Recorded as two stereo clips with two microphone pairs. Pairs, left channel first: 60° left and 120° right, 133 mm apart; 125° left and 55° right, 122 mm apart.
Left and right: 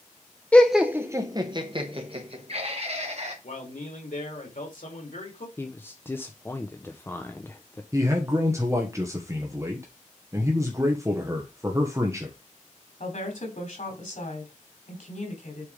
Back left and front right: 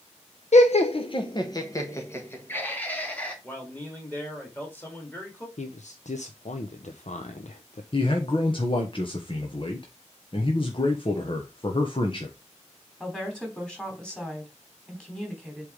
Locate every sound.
0.5 s laughter: 140° left, 0.7 m; by 3.3 s 155° right, 2.5 m
3.4 s a man speaking: 55° left, 3.5 m
5.6 s a man speaking: 135° left, 0.7 m
7.9 s a man speaking: 175° left, 1.2 m
13.0 s a woman speaking: 45° left, 3.5 m